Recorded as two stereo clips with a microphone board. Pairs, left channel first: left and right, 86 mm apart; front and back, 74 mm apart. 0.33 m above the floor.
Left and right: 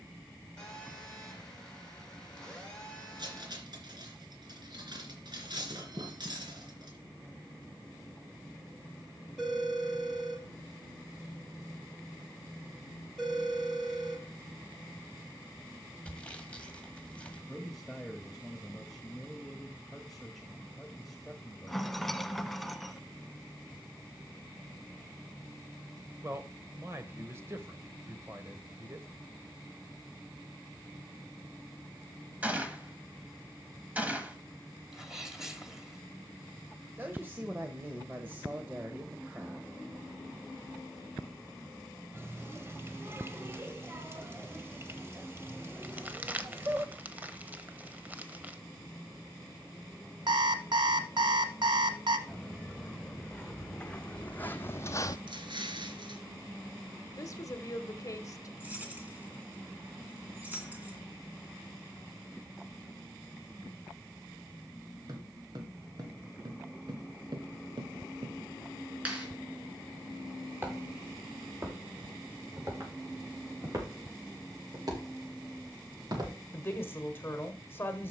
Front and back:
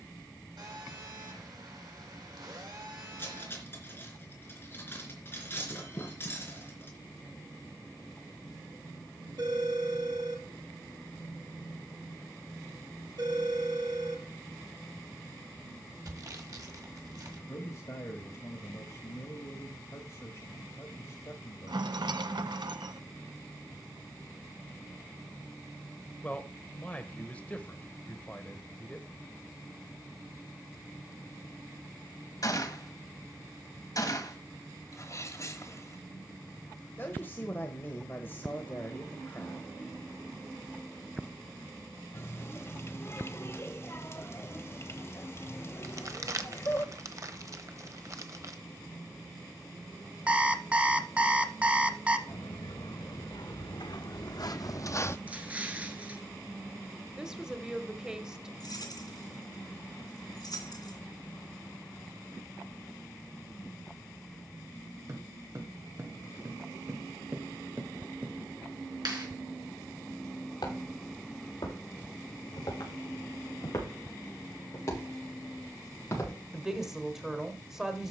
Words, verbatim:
Brody Stires is one of the most humiliating, heart-searching, and heart-destructing books. Well, my view is different, replied Edith. Don't you see what I mean by the solidarity of the crowd? This was a view of the case. The biggest little turtle saw these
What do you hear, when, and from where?
0.6 s a phone buzzing: 170° left, 5 m
3.2 s cutlery clinking: 60° right, 3 m
9.4 s a phone ringing: 175° right, 6 m
16.1 s sawing: 160° left, 1.7 m
17.5 s a man speaking: straight ahead, 1.2 m
21.7 s a rattle: 175° left, 0.7 m
26.2 s a man speaking: 55° right, 1.2 m
32.4 s a gunshot: 20° right, 1.5 m
34.9 s a sneeze: 10° right, 1.8 m
37.0 s a man speaking: 40° right, 1.1 m
42.1 s a running tap: 40° right, 1.2 m
45.8 s crumpling: 155° right, 0.9 m
50.3 s an alarm clock: 110° right, 1.1 m
52.3 s footsteps: straight ahead, 2 m; by 55.2 s 50° left, 0.6 m
55.3 s an explosion: 110° right, 1.5 m
57.2 s a woman speaking: 100° left, 1.1 m
58.6 s keys jangling: 20° right, 2.5 m
65.1 s footsteps: 135° right, 3.5 m; by 68.3 s 100° right, 0.9 m
69.0 s a clap: 165° right, 4 m
70.6 s footsteps: 25° right, 4.5 m; by 76.3 s 55° right, 7.5 m
76.5 s a woman speaking: 100° left, 1.6 m